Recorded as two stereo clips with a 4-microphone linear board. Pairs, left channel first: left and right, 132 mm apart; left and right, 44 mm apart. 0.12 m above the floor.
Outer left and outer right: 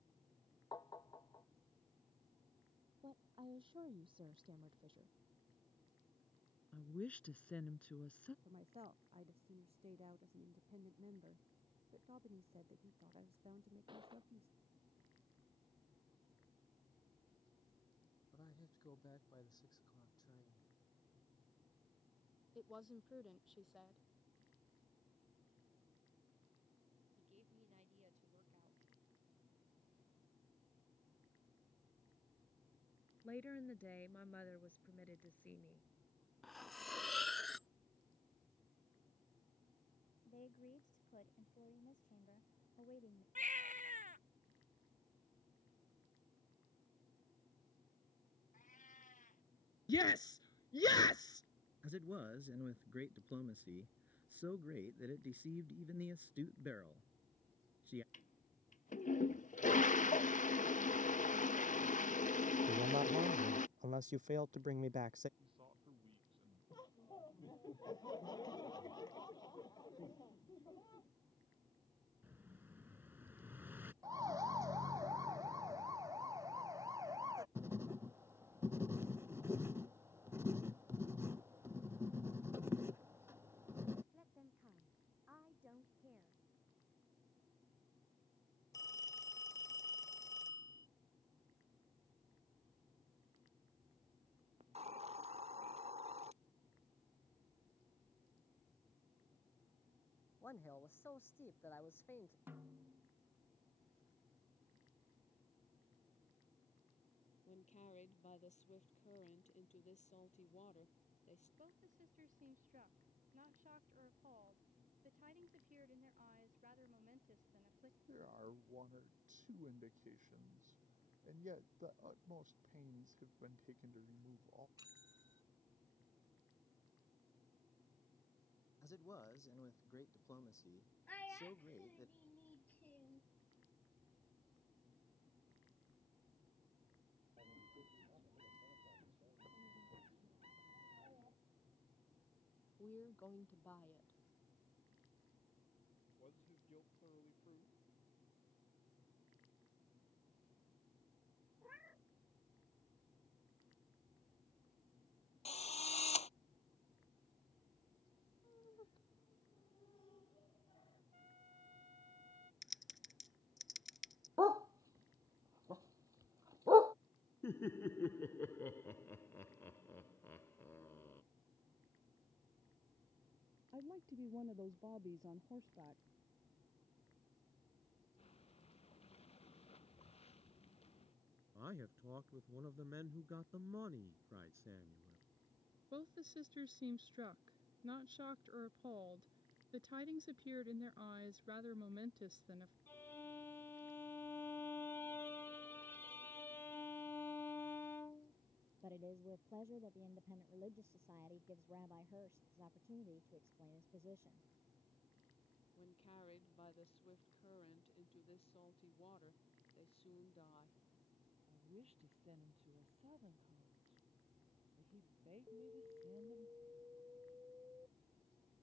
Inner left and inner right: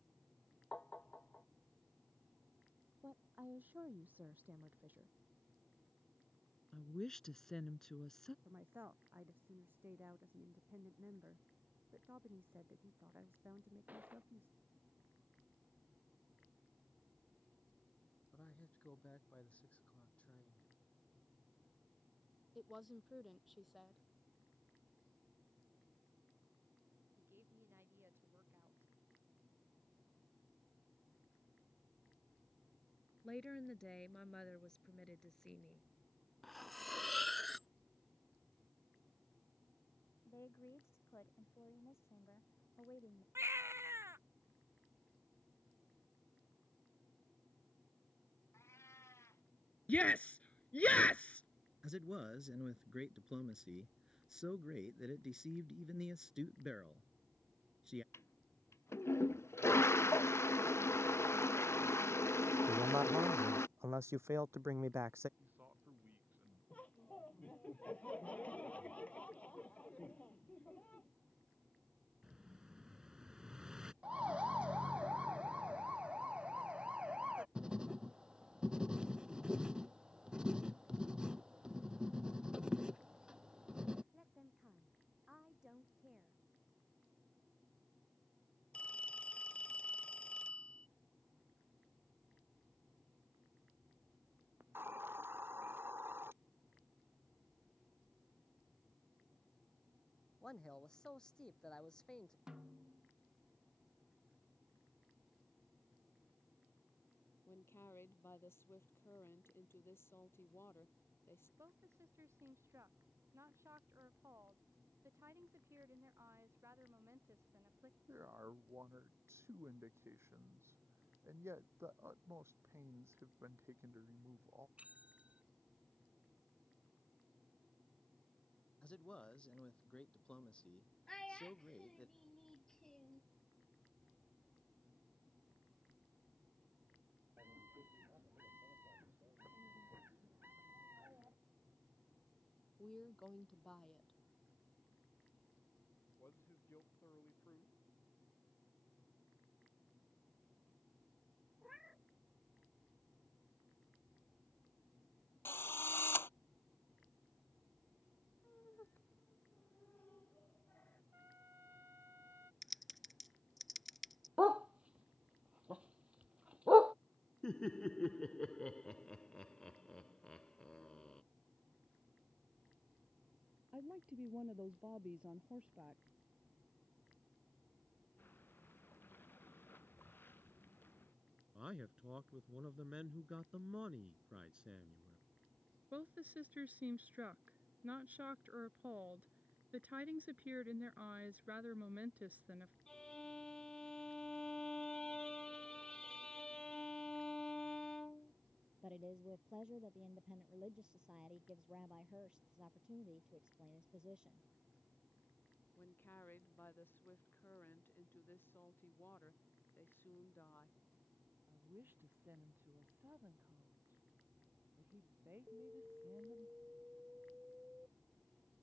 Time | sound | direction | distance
0.7 | tapping | 30° left (ahead or behind) | ?
3.0 | a woman speaking | 40° right (ahead or behind) | ?
6.7 | a woman speaking | 10° left (ahead or behind) | ?
8.4 | a woman speaking | 50° right (ahead or behind) | ?
13.9 | a gunshot | 35° right (ahead or behind) | ?
18.3 | a man speaking | 30° left (ahead or behind) | ?
22.6 | a woman speaking | 5° right (ahead or behind) | ?
27.2 | a woman speaking | 60° right (ahead or behind) | ?
33.2 | a woman speaking | 15° left (ahead or behind) | ?
36.4 | cutlery clinking | centre (ahead or behind) | ?
40.2 | a woman speaking | 75° left (ahead or behind) | ?
43.4 | a baby crying | 85° right | ?
48.5 | a cat meowing | 80° left | ?
49.9 | a shout | 30° left (ahead or behind) | ?
51.8 | a man speaking | 15° right (ahead or behind) | ?
58.1 | a toilet flushing | 75° left (ahead or behind) | ?
62.7 | a man speaking | 75° right (ahead or behind) | ?
65.4 | a man speaking | 45° right (ahead or behind) | ?
66.7 | laughter | 30° left (ahead or behind) | ?
72.2 | an explosion | 15° right (ahead or behind) | ?
74.0 | a siren | 25° right (ahead or behind) | ?
77.5 | writing | 20° right (ahead or behind) | ?
84.1 | a woman speaking | 10° right (ahead or behind) | ?
88.7 | a phone ringing | 25° left (ahead or behind) | ?
94.6 | a hiss | 55° right (ahead or behind) | ?
100.4 | a man speaking | 15° left (ahead or behind) | ?
102.5 | a snare drum | 15° right (ahead or behind) | ?
107.5 | a woman speaking | 65° left (ahead or behind) | ?
111.6 | a woman speaking | 85° right | ?
118.1 | a man speaking | 75° right (ahead or behind) | ?
124.8 | a bell | 30° right (ahead or behind) | ?
128.8 | a man speaking | 25° left (ahead or behind) | ?
131.1 | a child speaking | 15° left (ahead or behind) | ?
137.4 | a scream | 50° right (ahead or behind) | ?
142.8 | a woman speaking | 15° left (ahead or behind) | ?
146.2 | a man speaking | 65° left (ahead or behind) | ?
151.6 | a cat meowing | 10° right (ahead or behind) | ?
155.4 | a drill | 60° left (ahead or behind) | ?
158.4 | laughter | 40° left (ahead or behind) | ?
161.1 | a trumpet | 65° right (ahead or behind) | ?
162.6 | typing on a keyboard | centre (ahead or behind) | ?
164.4 | a dog barking | 25° right (ahead or behind) | ?
167.4 | laughter | 20° left (ahead or behind) | ?
173.7 | a woman speaking | 25° right (ahead or behind) | ?
178.2 | breathing | 50° left (ahead or behind) | ?
181.6 | a man speaking | 20° right (ahead or behind) | ?
185.9 | a woman speaking | 35° right (ahead or behind) | ?
192.9 | a violin | 15° left (ahead or behind) | ?
198.8 | a woman speaking | 20° right (ahead or behind) | ?
205.8 | a woman speaking | 50° left (ahead or behind) | ?
211.5 | a woman speaking | 55° right (ahead or behind) | ?
215.5 | an alarm | 15° right (ahead or behind) | ?